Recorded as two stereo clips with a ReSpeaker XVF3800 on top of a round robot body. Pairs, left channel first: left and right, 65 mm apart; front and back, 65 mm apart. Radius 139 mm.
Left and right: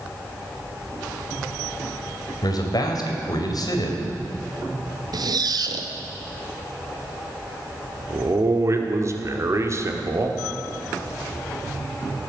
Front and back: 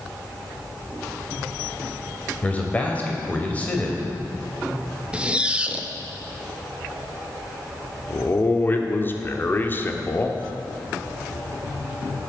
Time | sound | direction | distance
2.4 | a man speaking | 70° left | 2.5 m
5.1 | a squeak | 105° right | 1.1 m
8.1 | a man speaking | 55° right | 1.9 m